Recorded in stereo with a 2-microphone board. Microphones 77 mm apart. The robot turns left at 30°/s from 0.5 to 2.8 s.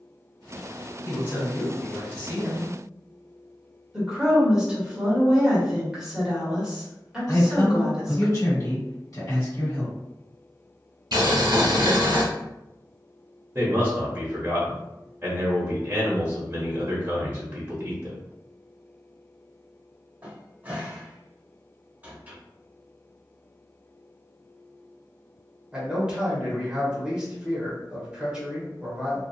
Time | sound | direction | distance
1.1 | a man speaking | 80° left | 1.6 m
3.9 | a woman speaking | 10° right (ahead or behind) | 1.3 m
7.3 | a man speaking | 45° left (ahead or behind) | 1.6 m
11.1 | boiling | 65° right (ahead or behind) | 0.9 m
13.6 | a man speaking | 30° right (ahead or behind) | 1.0 m
20.2 | a cupboard door | 20° right (ahead or behind) | 0.8 m
25.7 | a man speaking | 10° right (ahead or behind) | 1.2 m